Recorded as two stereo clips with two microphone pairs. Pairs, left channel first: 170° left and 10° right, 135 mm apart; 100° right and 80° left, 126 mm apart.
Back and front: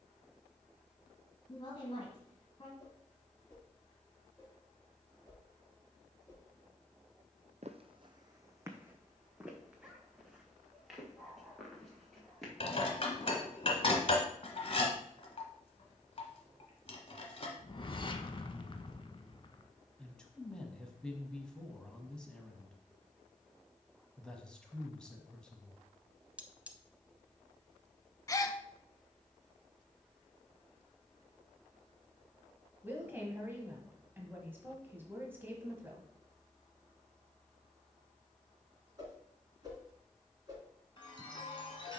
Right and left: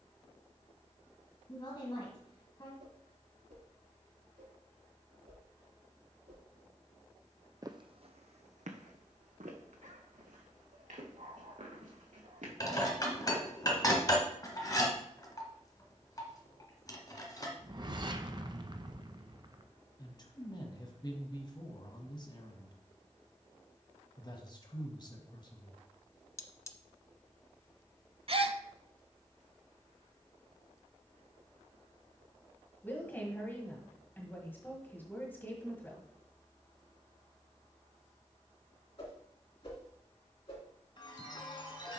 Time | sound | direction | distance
1.5 | a woman speaking | 145° right | 1.7 m
2.8 | a whoosh | 100° left | 3.5 m
7.6 | footsteps | 25° left | 0.5 m
12.6 | dishes clattering | 155° right | 1.4 m
17.6 | a whoosh | 120° left | 0.6 m
20.0 | a man speaking | 110° right | 1.1 m
26.4 | cutlery clinking | 70° right | 0.5 m
28.3 | a gasp | 105° left | 0.5 m
32.8 | a woman speaking | 50° right | 1.4 m
39.0 | a whoosh | 65° right | 2 m
41.0 | a chime | 145° right | 1.2 m